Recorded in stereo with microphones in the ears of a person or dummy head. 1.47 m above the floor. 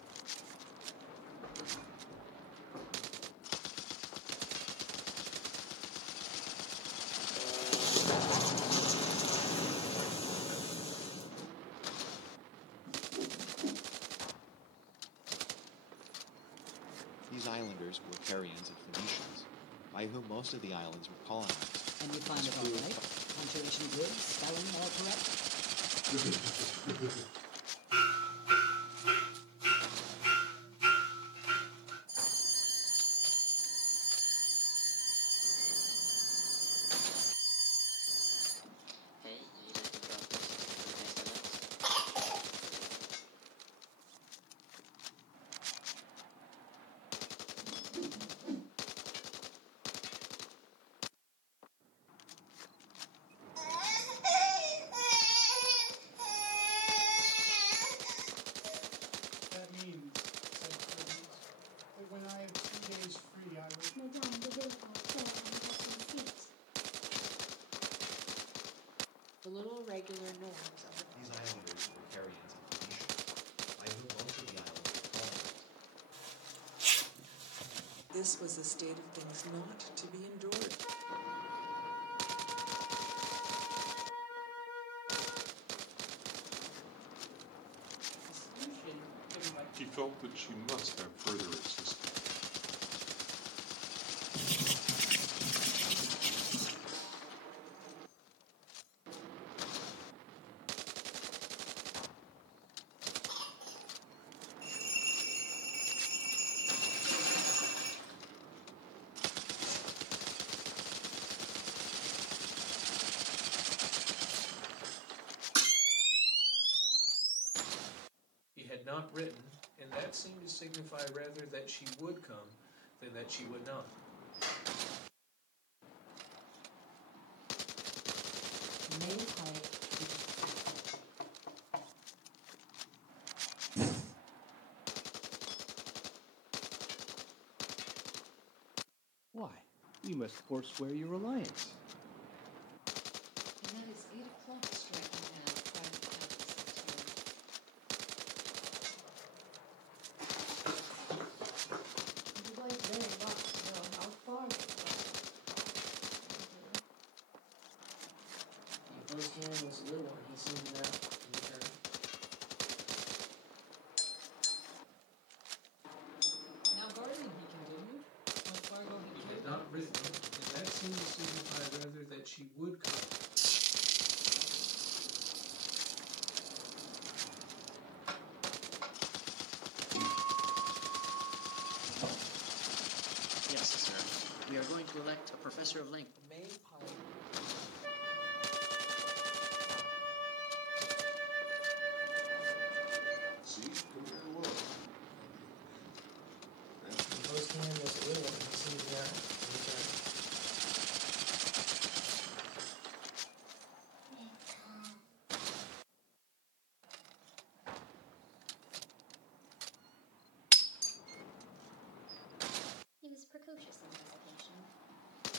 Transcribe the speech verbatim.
These islanders were Carians and Phoenicians, by whom most of the islands were colonized. And you find it all right? Punctuation good? Spelling all correct? Hej, jag gillar inte prata when I have two days free, I will... Madame, the vehicle the little irregular norms of it. These islanders were Carians and Phoenicians, by whom most of the islands were colonized. This was a state of things not to be endured. He felt that she must have further existence. He had not written, and that seemed to signify rather that she would come than that she would not. Why? You must forswear your alliance. And that is eight o'clock striking now, private His hand was a little one, he seemed to know in return. Now guarding, he continued. How far ago he had not written, and that seemed to signify rather that she would come. Yes, sir. We are going to elect a professor of language. May pilot. See, come here and look. The first hand was a little one, he seemed to know in return. He was precocious on this occasion.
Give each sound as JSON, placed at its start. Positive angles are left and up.
{"t": 1.4, "sound": "a thud", "side_deg": 20, "distance_m": 5.0}
{"t": 7.4, "sound": "an explosion", "side_deg": 30, "distance_m": 0.7}
{"t": 12.8, "sound": "a whoosh", "side_deg": -40, "distance_m": 2.0}
{"t": 17.3, "sound": "a man speaking", "side_deg": 35, "distance_m": 0.5}
{"t": 22.0, "sound": "a man speaking", "side_deg": 45, "distance_m": 0.7}
{"t": 26.1, "sound": "laughter", "side_deg": -5, "distance_m": 7.5}
{"t": 27.9, "sound": "hammering", "side_deg": -25, "distance_m": 9.0}
{"t": 32.1, "sound": "a bell", "side_deg": 15, "distance_m": 8.5}
{"t": 38.6, "sound": "singing", "side_deg": 20, "distance_m": 1.9}
{"t": 41.8, "sound": "a cough", "side_deg": 5, "distance_m": 1.6}
{"t": 47.6, "sound": "a whoosh", "side_deg": -10, "distance_m": 4.5}
{"t": 53.6, "sound": "a baby crying", "side_deg": -10, "distance_m": 3.0}
{"t": 59.5, "sound": "a man speaking", "side_deg": -20, "distance_m": 8.0}
{"t": 64.0, "sound": "a woman speaking", "side_deg": 60, "distance_m": 2.5}
{"t": 69.4, "sound": "a woman speaking", "side_deg": 5, "distance_m": 2.0}
{"t": 71.1, "sound": "a man speaking", "side_deg": 60, "distance_m": 5.5}
{"t": 76.1, "sound": "a zipper", "side_deg": -30, "distance_m": 1.4}
{"t": 78.1, "sound": "a woman speaking", "side_deg": -65, "distance_m": 1.2}
{"t": 80.8, "sound": "a flute", "side_deg": 15, "distance_m": 8.0}
{"t": 88.3, "sound": "a man speaking", "side_deg": 45, "distance_m": 5.0}
{"t": 89.8, "sound": "a man speaking", "side_deg": -5, "distance_m": 2.0}
{"t": 94.3, "sound": "writing", "side_deg": 10, "distance_m": 1.2}
{"t": 96.9, "sound": "a snare drum", "side_deg": 20, "distance_m": 2.5}
{"t": 103.3, "sound": "a cough", "side_deg": 30, "distance_m": 7.5}
{"t": 104.6, "sound": "a bell", "side_deg": 20, "distance_m": 3.0}
{"t": 106.9, "sound": "a splash", "side_deg": 65, "distance_m": 4.0}
{"t": 109.5, "sound": "a whoosh", "side_deg": 50, "distance_m": 5.0}
{"t": 115.5, "sound": "a camera shutter", "side_deg": -25, "distance_m": 2.0}
{"t": 118.6, "sound": "a man speaking", "side_deg": 10, "distance_m": 3.0}
{"t": 124.4, "sound": "a clap", "side_deg": 70, "distance_m": 3.0}
{"t": 128.9, "sound": "a woman speaking", "side_deg": -30, "distance_m": 5.5}
{"t": 130.4, "sound": "knocking", "side_deg": 50, "distance_m": 1.0}
{"t": 133.8, "sound": "an explosion", "side_deg": -10, "distance_m": 0.5}
{"t": 139.3, "sound": "a man speaking", "side_deg": 5, "distance_m": 0.6}
{"t": 143.6, "sound": "a woman speaking", "side_deg": 45, "distance_m": 2.0}
{"t": 150.2, "sound": "running footsteps", "side_deg": -30, "distance_m": 6.5}
{"t": 152.3, "sound": "a woman speaking", "side_deg": -35, "distance_m": 3.5}
{"t": 158.9, "sound": "a man speaking", "side_deg": -10, "distance_m": 7.0}
{"t": 164.0, "sound": "tapping", "side_deg": 55, "distance_m": 0.7}
{"t": 166.7, "sound": "a man speaking", "side_deg": 40, "distance_m": 5.0}
{"t": 169.1, "sound": "a man speaking", "side_deg": 15, "distance_m": 8.0}
{"t": 173.4, "sound": "frying", "side_deg": -65, "distance_m": 0.6}
{"t": 178.1, "sound": "knocking", "side_deg": -20, "distance_m": 8.0}
{"t": 179.9, "sound": "a guitar", "side_deg": 85, "distance_m": 2.0}
{"t": 181.9, "sound": "a drawer", "side_deg": -30, "distance_m": 7.5}
{"t": 183.5, "sound": "a man speaking", "side_deg": 75, "distance_m": 1.1}
{"t": 186.2, "sound": "a woman speaking", "side_deg": 5, "distance_m": 3.0}
{"t": 187.8, "sound": "a flute", "side_deg": 10, "distance_m": 7.5}
{"t": 193.4, "sound": "a man speaking", "side_deg": 25, "distance_m": 7.5}
{"t": 197.1, "sound": "a man speaking", "side_deg": -25, "distance_m": 4.0}
{"t": 204.0, "sound": "a child speaking", "side_deg": -20, "distance_m": 4.5}
{"t": 210.5, "sound": "breaking glass", "side_deg": 10, "distance_m": 1.7}
{"t": 213.0, "sound": "a woman speaking", "side_deg": -20, "distance_m": 3.0}